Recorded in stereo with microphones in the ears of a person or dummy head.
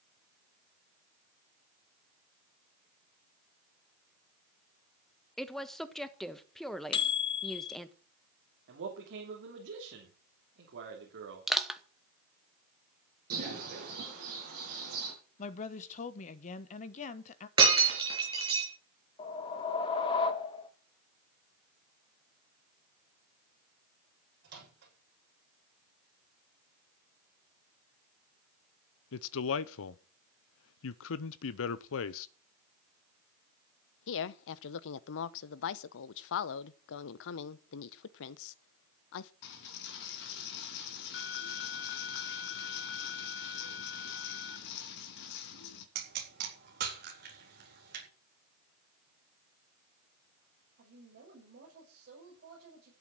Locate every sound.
5.4 s a woman speaking: 5° right (ahead or behind), 1.2 m
6.9 s a microwave: 20° left (ahead or behind), 0.7 m
8.7 s a man speaking: 55° right (ahead or behind), 3 m
11.5 s crushing: 10° right (ahead or behind), 1.1 m
13.3 s a bird: 40° right (ahead or behind), 5 m
15.4 s a woman speaking: 30° left (ahead or behind), 1.0 m
17.6 s breaking glass: 15° right (ahead or behind), 5 m
19.2 s a whoosh: 20° left (ahead or behind), 1.7 m
24.4 s a microwave: 50° right (ahead or behind), 6.5 m
29.1 s a man speaking: 65° left (ahead or behind), 0.7 m
34.1 s a woman speaking: 65° left (ahead or behind), 0.8 m
39.4 s a dropped coin: 55° left (ahead or behind), 2.5 m
46.0 s a pop: 45° right (ahead or behind), 4 m
50.8 s a woman speaking: 40° right (ahead or behind), 6.5 m